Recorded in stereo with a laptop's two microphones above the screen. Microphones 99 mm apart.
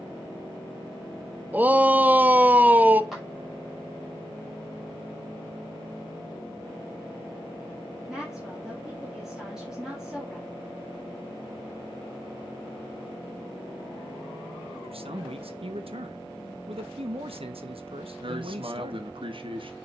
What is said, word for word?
Oh! Maxwell, though equally astonished, was not so rapid. For some weeks, he returned, with a few more cents in his purse. Harry smiled in appreciation.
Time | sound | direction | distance
1.5 | a shout | 15° right (ahead or behind) | 0.6 m
3.1 | a clap | centre (ahead or behind) | 2.5 m
8.1 | a woman speaking | 5° right (ahead or behind) | 2.5 m
14.7 | a man speaking | 70° right (ahead or behind) | 1.3 m
18.2 | a man speaking | 60° right (ahead or behind) | 1.5 m